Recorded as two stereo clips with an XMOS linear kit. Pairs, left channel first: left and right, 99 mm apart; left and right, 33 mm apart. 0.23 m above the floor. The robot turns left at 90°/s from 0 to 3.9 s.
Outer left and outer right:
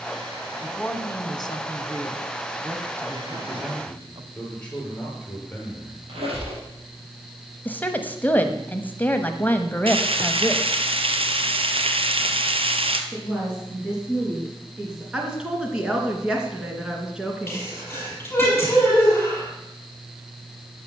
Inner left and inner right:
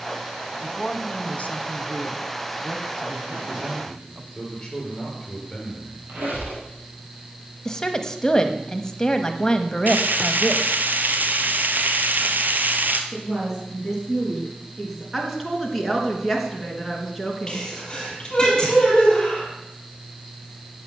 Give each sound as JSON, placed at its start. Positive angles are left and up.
{"t": 0.6, "sound": "a woman speaking", "side_deg": 0, "distance_m": 1.4}
{"t": 3.3, "sound": "a man speaking", "azimuth_deg": -140, "distance_m": 4.5}
{"t": 6.1, "sound": "a squeak", "side_deg": -75, "distance_m": 4.5}
{"t": 7.7, "sound": "a woman speaking", "side_deg": 20, "distance_m": 1.0}
{"t": 9.9, "sound": "frying", "side_deg": -70, "distance_m": 1.3}
{"t": 13.1, "sound": "a woman speaking", "side_deg": -10, "distance_m": 4.5}
{"t": 15.1, "sound": "a woman speaking", "side_deg": -10, "distance_m": 3.0}
{"t": 17.5, "sound": "a sneeze", "side_deg": 15, "distance_m": 6.0}